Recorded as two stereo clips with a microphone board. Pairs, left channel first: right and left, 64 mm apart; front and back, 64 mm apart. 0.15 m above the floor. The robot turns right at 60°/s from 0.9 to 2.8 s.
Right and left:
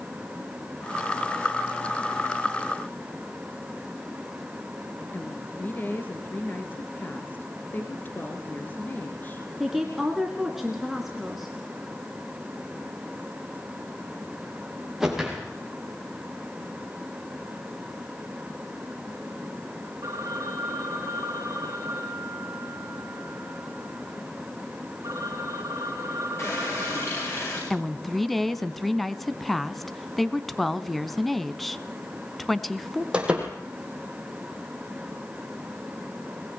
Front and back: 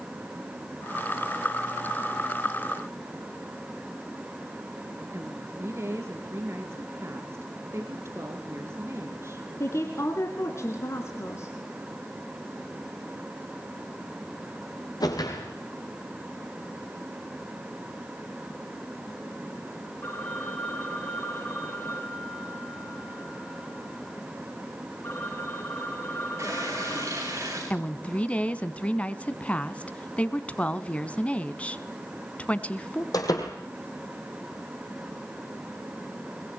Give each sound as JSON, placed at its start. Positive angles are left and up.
{"t": 5.1, "sound": "a woman speaking", "azimuth_deg": -145, "distance_m": 3.0}
{"t": 9.6, "sound": "a woman speaking", "azimuth_deg": 5, "distance_m": 2.0}
{"t": 15.0, "sound": "a whoosh", "azimuth_deg": 5, "distance_m": 5.5}
{"t": 20.0, "sound": "a phone ringing", "azimuth_deg": 50, "distance_m": 5.0}
{"t": 26.4, "sound": "a running tap", "azimuth_deg": -135, "distance_m": 9.5}
{"t": 27.7, "sound": "a woman speaking", "azimuth_deg": -5, "distance_m": 1.1}
{"t": 33.1, "sound": "a door slam", "azimuth_deg": 15, "distance_m": 4.0}